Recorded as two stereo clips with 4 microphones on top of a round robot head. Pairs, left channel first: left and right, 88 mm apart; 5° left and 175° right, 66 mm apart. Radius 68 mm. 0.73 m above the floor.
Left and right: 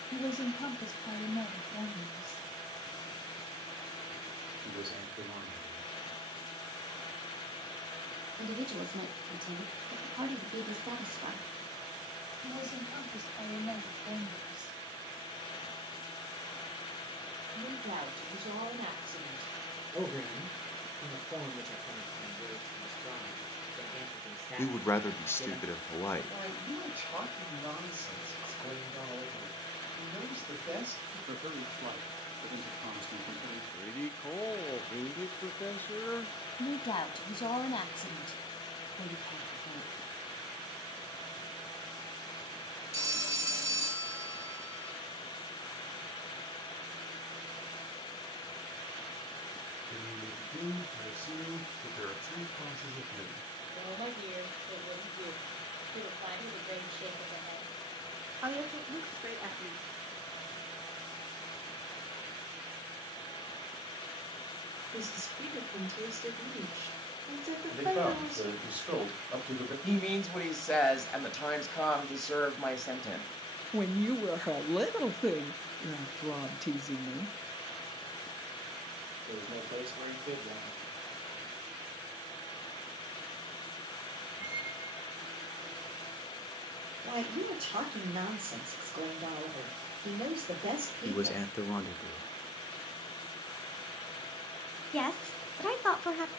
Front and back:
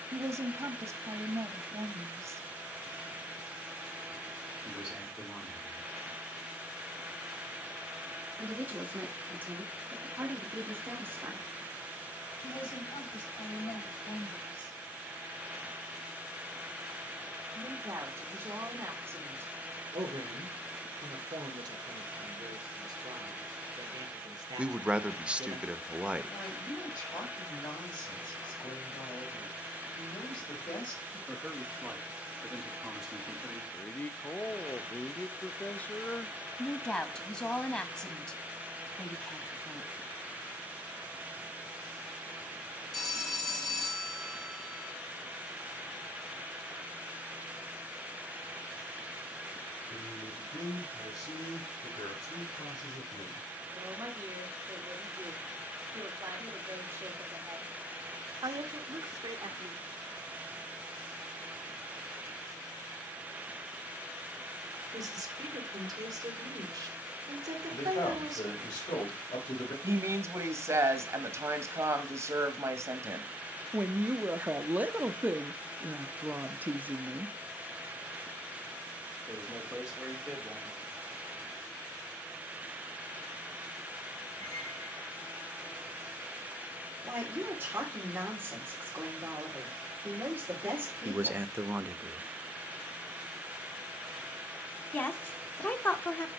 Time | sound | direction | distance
0.1 | a woman speaking | 160° left | 0.9 m
4.7 | a man speaking | 75° right | 2.5 m
8.4 | a woman speaking | 110° right | 1.7 m
12.4 | a woman speaking | 10° right | 5.5 m
17.6 | a woman speaking | 120° right | 1.8 m
19.9 | a man speaking | straight behind | 2 m
24.6 | a man speaking | 120° left | 0.6 m
26.3 | a woman speaking | 20° right | 4 m
31.3 | a man speaking | 90° right | 1.4 m
33.7 | a man speaking | 45° left | 0.5 m
36.6 | a woman speaking | 65° left | 0.9 m
42.9 | a phone ringing | 35° right | 1.8 m
49.9 | a man speaking | 20° left | 4.5 m
53.7 | a woman speaking | 120° right | 2 m
58.4 | a woman speaking | 160° right | 1.1 m
64.9 | a woman speaking | 155° right | 1.9 m
67.7 | a man speaking | 15° right | 3 m
69.8 | a woman speaking | 175° left | 1.3 m
73.7 | a woman speaking | straight behind | 0.5 m
79.3 | a man speaking | 90° right | 2 m
84.4 | a squeak | 15° right | 1.9 m
87.0 | a woman speaking | 110° right | 2.5 m
91.0 | a man speaking | 135° left | 0.6 m
94.9 | a woman speaking | 25° left | 0.9 m